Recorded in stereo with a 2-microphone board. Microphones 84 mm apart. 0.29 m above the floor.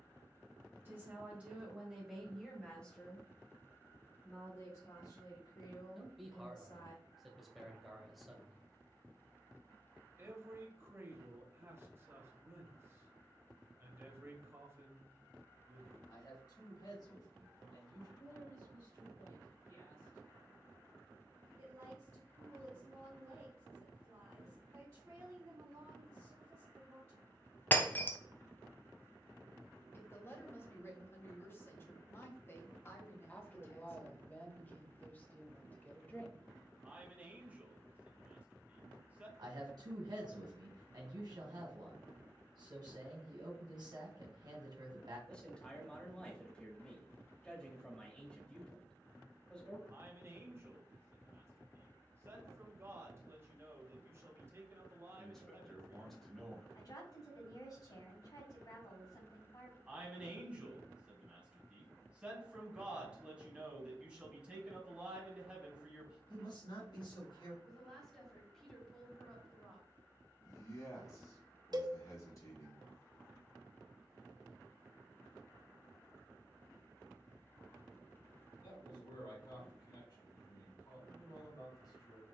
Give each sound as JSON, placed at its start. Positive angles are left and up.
{"t": 0.8, "sound": "a woman speaking", "side_deg": -25, "distance_m": 1.7}
{"t": 5.9, "sound": "a man speaking", "side_deg": 0, "distance_m": 1.3}
{"t": 10.2, "sound": "a man speaking", "side_deg": -30, "distance_m": 1.0}
{"t": 16.1, "sound": "a man speaking", "side_deg": 55, "distance_m": 2.5}
{"t": 18.2, "sound": "a woman speaking", "side_deg": 55, "distance_m": 2.5}
{"t": 21.6, "sound": "a woman speaking", "side_deg": -30, "distance_m": 1.8}
{"t": 27.7, "sound": "breaking glass", "side_deg": 25, "distance_m": 0.5}
{"t": 29.9, "sound": "a woman speaking", "side_deg": 30, "distance_m": 1.2}
{"t": 33.3, "sound": "a woman speaking", "side_deg": 20, "distance_m": 1.0}
{"t": 36.8, "sound": "a man speaking", "side_deg": -15, "distance_m": 0.9}
{"t": 39.4, "sound": "a man speaking", "side_deg": -55, "distance_m": 1.9}
{"t": 45.3, "sound": "a man speaking", "side_deg": 10, "distance_m": 1.0}
{"t": 49.9, "sound": "a man speaking", "side_deg": -30, "distance_m": 1.3}
{"t": 55.2, "sound": "a man speaking", "side_deg": 5, "distance_m": 1.5}
{"t": 56.8, "sound": "a woman speaking", "side_deg": 50, "distance_m": 2.0}
{"t": 59.9, "sound": "a man speaking", "side_deg": -15, "distance_m": 2.0}
{"t": 66.3, "sound": "a man speaking", "side_deg": 70, "distance_m": 2.0}
{"t": 67.6, "sound": "a woman speaking", "side_deg": 5, "distance_m": 1.8}
{"t": 70.4, "sound": "a man speaking", "side_deg": 45, "distance_m": 2.5}
{"t": 71.7, "sound": "a cowbell", "side_deg": -55, "distance_m": 0.6}
{"t": 78.6, "sound": "a man speaking", "side_deg": 60, "distance_m": 2.0}
{"t": 81.1, "sound": "a man speaking", "side_deg": 50, "distance_m": 1.9}